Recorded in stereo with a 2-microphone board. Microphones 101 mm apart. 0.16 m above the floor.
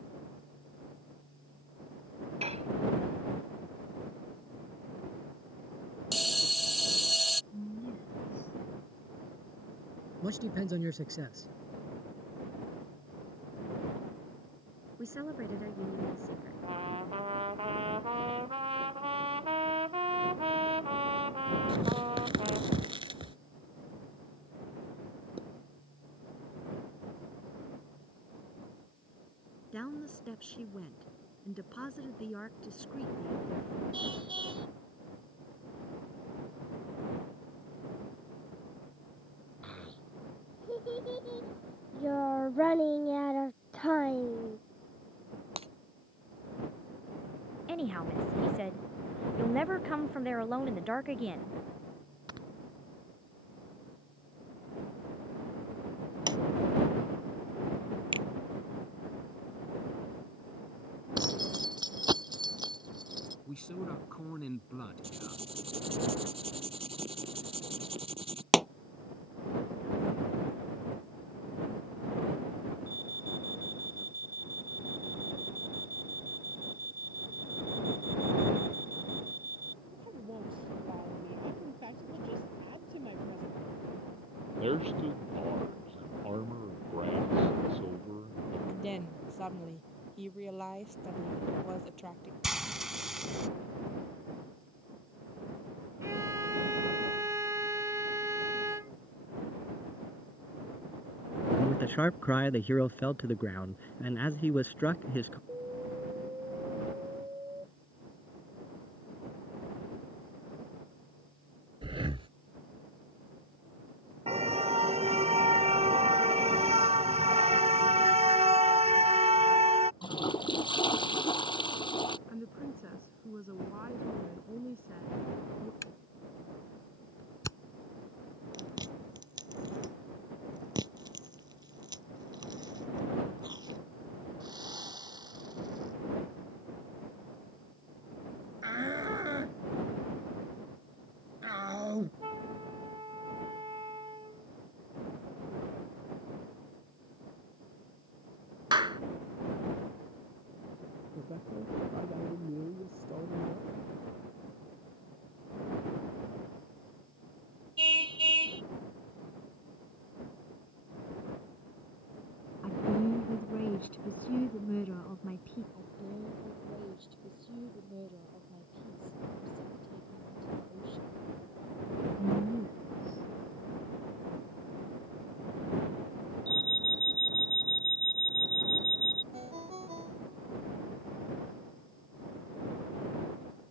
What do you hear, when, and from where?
2.4 s dishes clattering: 85° right
6.1 s a bell: centre (ahead or behind)
7.5 s a woman speaking: 25° left (ahead or behind)
10.2 s a man speaking: 35° right (ahead or behind)
15.0 s a woman speaking: 25° right (ahead or behind)
16.6 s a trumpet: 65° right (ahead or behind)
21.7 s tearing paper: 55° right (ahead or behind)
25.4 s a pop: 60° right (ahead or behind)
29.7 s a woman speaking: 10° left (ahead or behind)
33.9 s a car horn: 55° right (ahead or behind)
39.6 s a child speaking: 10° left (ahead or behind)
45.6 s breaking glass: 70° right (ahead or behind)
47.7 s a woman speaking: 5° right (ahead or behind)
52.3 s snoring: 45° right (ahead or behind)
56.3 s a sliding door: 45° right (ahead or behind)
58.1 s a finger snap: 55° right (ahead or behind)
61.2 s keys jangling: 45° right (ahead or behind)
63.5 s a man speaking: 10° left (ahead or behind)
65.0 s writing: 70° right (ahead or behind)
68.5 s a pop: centre (ahead or behind)
72.9 s an alarm: 20° right (ahead or behind)
79.8 s a woman speaking: 55° right (ahead or behind)
84.6 s a man speaking: 80° right
88.7 s a woman speaking: centre (ahead or behind)
92.4 s frying: 5° right (ahead or behind)
96.0 s a violin: 30° right (ahead or behind)
101.5 s a man speaking: 20° left (ahead or behind)
105.5 s an alarm: 40° right (ahead or behind)
111.8 s breathing: 60° right (ahead or behind)
114.3 s a car horn: 80° right
120.0 s a toilet flushing: 50° left (ahead or behind)
122.3 s a woman speaking: 20° right (ahead or behind)
125.8 s a camera shutter: 30° left (ahead or behind)
128.5 s chewing: 45° right (ahead or behind)
134.4 s sawing: 40° right (ahead or behind)
138.6 s a shout: 40° right (ahead or behind)
142.2 s a flute: 55° right (ahead or behind)
148.7 s a clap: 50° right (ahead or behind)
151.2 s a woman speaking: 70° right (ahead or behind)
157.8 s a car horn: 55° right (ahead or behind)
162.6 s a woman speaking: 15° left (ahead or behind)
165.7 s a woman speaking: 50° right (ahead or behind)
172.2 s a woman speaking: 30° right (ahead or behind)
176.5 s an alarm: 45° right (ahead or behind)
179.3 s a ringtone: 80° right